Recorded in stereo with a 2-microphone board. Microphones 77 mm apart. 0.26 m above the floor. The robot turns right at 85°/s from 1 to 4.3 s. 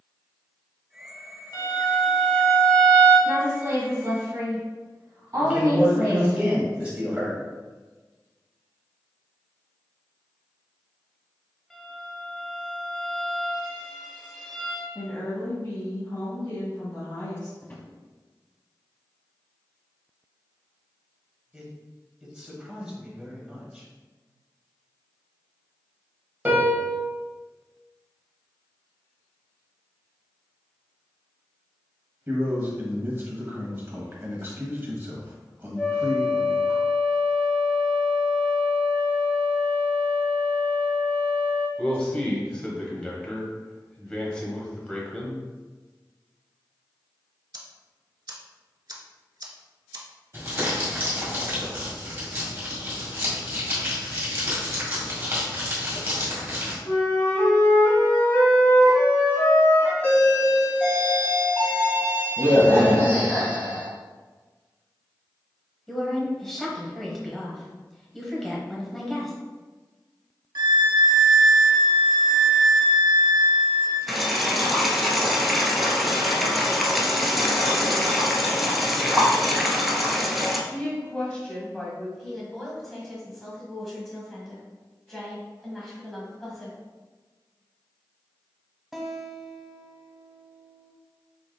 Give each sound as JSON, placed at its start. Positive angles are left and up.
{"t": 1.5, "sound": "a violin", "azimuth_deg": 80, "distance_m": 1.2}
{"t": 3.2, "sound": "a woman speaking", "azimuth_deg": -170, "distance_m": 1.5}
{"t": 5.4, "sound": "a man speaking", "side_deg": -20, "distance_m": 1.6}
{"t": 11.7, "sound": "a violin", "side_deg": 5, "distance_m": 1.2}
{"t": 14.9, "sound": "a woman speaking", "side_deg": 40, "distance_m": 1.4}
{"t": 17.6, "sound": "a drawer", "side_deg": 20, "distance_m": 0.9}
{"t": 21.5, "sound": "a man speaking", "side_deg": -10, "distance_m": 1.2}
{"t": 26.4, "sound": "a piano", "side_deg": -25, "distance_m": 1.0}
{"t": 32.3, "sound": "a man speaking", "side_deg": -30, "distance_m": 1.1}
{"t": 35.8, "sound": "a flute", "side_deg": 20, "distance_m": 1.2}
{"t": 41.8, "sound": "a man speaking", "side_deg": 15, "distance_m": 1.0}
{"t": 47.5, "sound": "ticking", "side_deg": -55, "distance_m": 0.7}
{"t": 50.3, "sound": "crumpling", "side_deg": -25, "distance_m": 1.7}
{"t": 56.9, "sound": "a flute", "side_deg": 30, "distance_m": 1.6}
{"t": 60.0, "sound": "a doorbell", "side_deg": 25, "distance_m": 2.0}
{"t": 65.9, "sound": "a woman speaking", "side_deg": 5, "distance_m": 1.0}
{"t": 70.5, "sound": "a violin", "side_deg": -60, "distance_m": 0.5}
{"t": 74.1, "sound": "boiling", "side_deg": -5, "distance_m": 0.7}
{"t": 80.7, "sound": "a woman speaking", "side_deg": 15, "distance_m": 1.4}
{"t": 82.2, "sound": "a woman speaking", "side_deg": 0, "distance_m": 1.7}
{"t": 88.9, "sound": "a guitar", "side_deg": 0, "distance_m": 0.7}